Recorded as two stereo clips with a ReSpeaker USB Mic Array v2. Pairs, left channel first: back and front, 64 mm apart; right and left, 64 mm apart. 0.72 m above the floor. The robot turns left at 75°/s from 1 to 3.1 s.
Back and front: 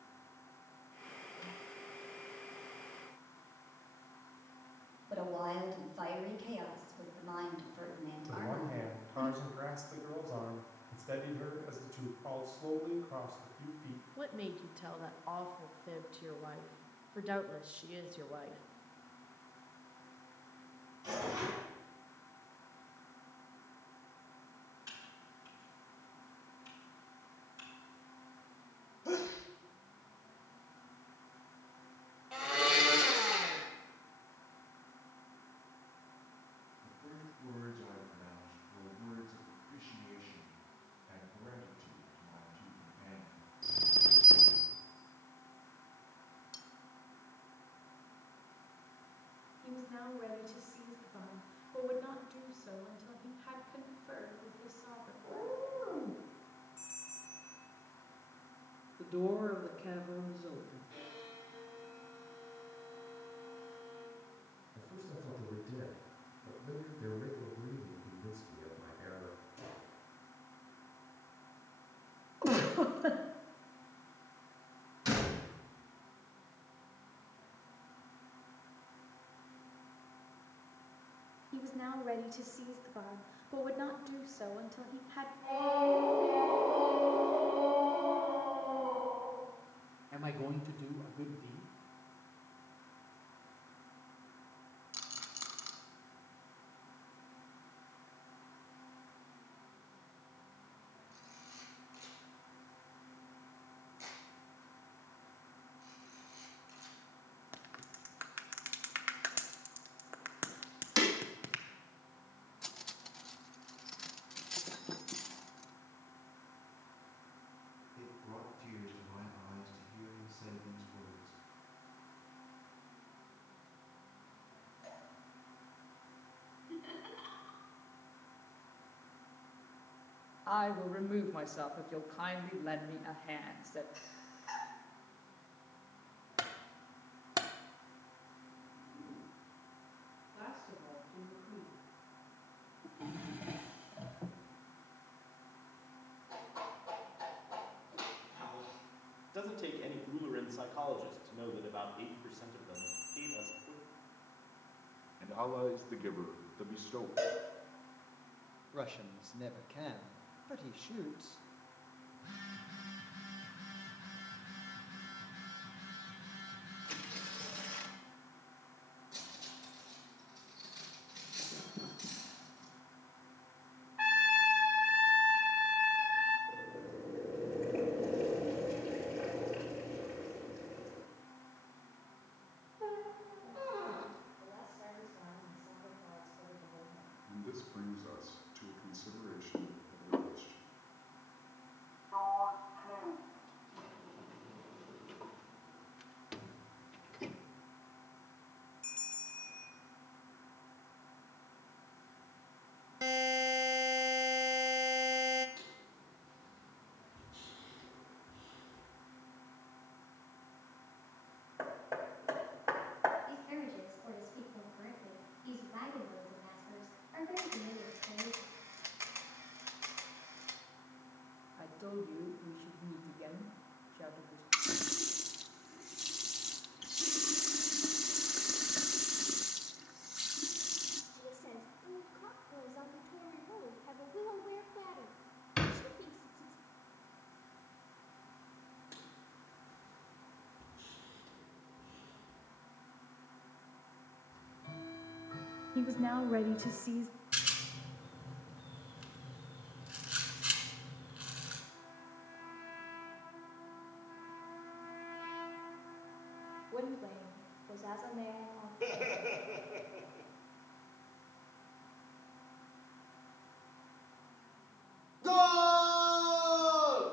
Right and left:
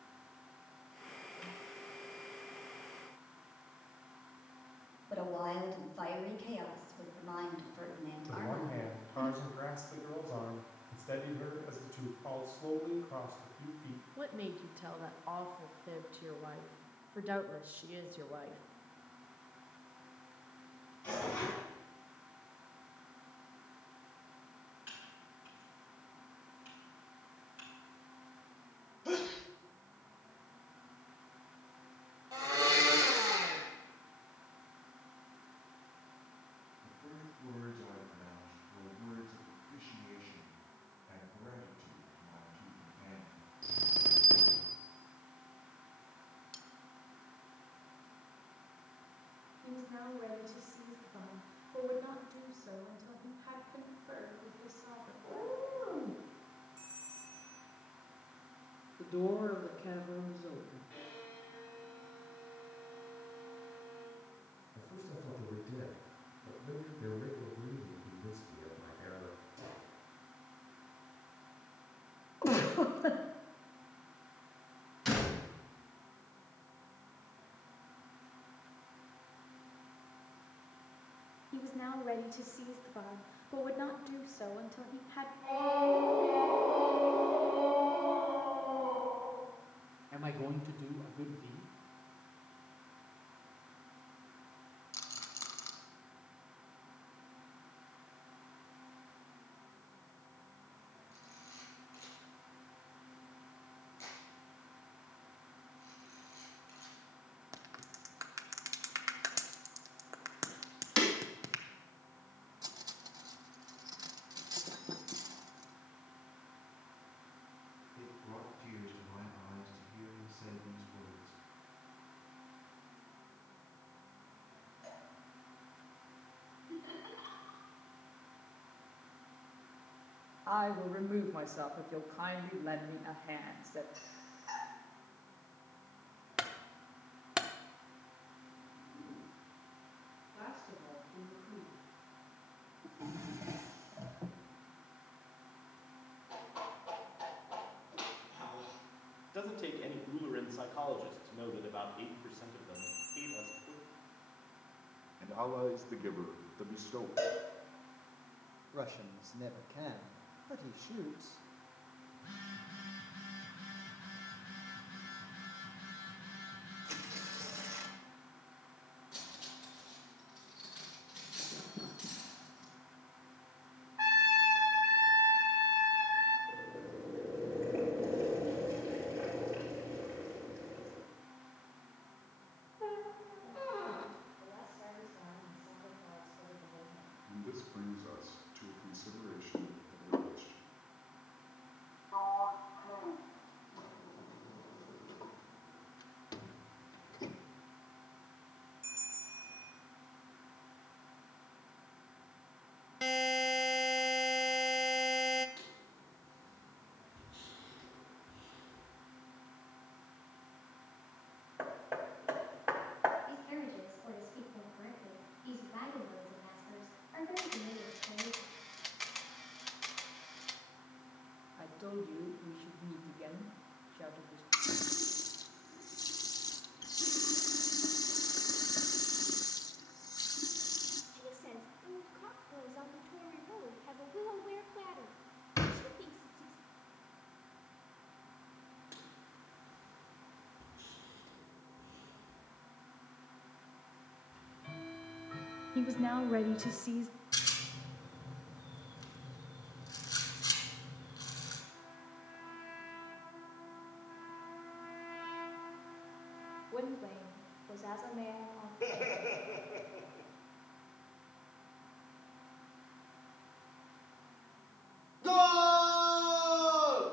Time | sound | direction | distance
1.4 | a snare drum | 175° right | 3.5 m
5.1 | a woman speaking | 15° right | 3.5 m
8.3 | a man speaking | 35° right | 4 m
14.2 | a woman speaking | 55° left | 0.9 m
21.0 | tearing paper | 20° right | 4.5 m
24.9 | typing on a keyboard | 30° left | 4.5 m
29.1 | a sneeze | 175° right | 1.3 m
32.3 | a blender | 75° left | 3 m
36.8 | a man speaking | 10° right | 4.5 m
43.6 | an alarm | 20° right | 2.5 m
46.5 | cutlery clinking | 170° right | 0.8 m
49.6 | a woman speaking | 75° left | 3 m
55.2 | a cat meowing | 15° left | 3.5 m
56.8 | a bell | 70° left | 4 m
59.0 | a woman speaking | 45° right | 1.4 m
60.9 | a violin | 25° right | 2.5 m
64.8 | a man speaking | 40° right | 5 m
69.6 | a gunshot | 55° left | 3.5 m
72.4 | a giggle | 40° right | 1.4 m
75.0 | a door slam | straight ahead | 4.5 m
81.5 | a woman speaking | 35° right | 1.6 m
85.4 | a scream | straight ahead | 6 m
90.1 | a man speaking | 40° left | 2.0 m
94.9 | a rattle | 50° right | 1.1 m
101.1 | a camera shutter | 45° right | 6.5 m
107.5 | a crack | 55° left | 0.7 m
111.0 | breaking glass | 10° right | 2.5 m
112.6 | cutlery clinking | 100° left | 0.6 m
118.0 | a man speaking | 25° right | 6.5 m
124.8 | dripping | 5° right | 7.5 m
126.7 | laughter | 65° left | 4.5 m
130.5 | a woman speaking | 100° left | 1.2 m
133.9 | breathing | 80° left | 2 m
136.4 | a clunk | 15° left | 0.8 m
138.6 | a whoosh | 10° right | 7 m
140.3 | a woman speaking | 15° right | 7.5 m
142.8 | a drawer | 60° left | 0.8 m
146.3 | a whoosh | 25° left | 3.5 m
149.3 | a man speaking | 20° right | 2 m
152.7 | a bell | 20° left | 4 m
155.2 | a man speaking | 55° left | 1.3 m
157.2 | a cowbell | 40° right | 4 m
158.7 | a man speaking | 80° left | 1.0 m
162.1 | a phone buzzing | 30° right | 5 m
166.8 | tearing paper | 115° left | 0.9 m
169.1 | cutlery clinking | 15° left | 5 m
174.0 | a trumpet | 65° left | 2.5 m
176.5 | boiling | 45° left | 4.5 m
182.8 | a squeak | 10° right | 1.4 m
184.4 | a woman speaking | 35° right | 2.5 m
187.3 | a man speaking | 35° left | 3.5 m
189.5 | dishes clattering | 110° right | 0.8 m
192.1 | a sliding door | 85° right | 0.6 m
198.8 | a bell | 120° left | 0.8 m
203.0 | a buzzer | 5° left | 0.7 m
205.6 | writing | 10° right | 6.5 m
211.6 | hammering | 35° left | 1.3 m
213.2 | a woman speaking | 30° right | 6 m
217.4 | a camera shutter | 5° right | 0.7 m
221.6 | a woman speaking | 30° left | 1.3 m
224.5 | a running tap | 80° right | 0.6 m
231.1 | a woman speaking | 175° right | 1.0 m
235.6 | a thud | 100° right | 1.0 m
238.9 | writing | 40° left | 2.5 m
244.3 | ticking | 165° left | 1.4 m
245.8 | a woman speaking | 25° left | 0.7 m
247.3 | a rattle | 65° right | 1.7 m
251.7 | a trumpet | 5° left | 2.5 m
256.7 | a woman speaking | straight ahead | 1.9 m
258.8 | laughter | 40° right | 2 m
265.2 | a shout | 30° left | 3 m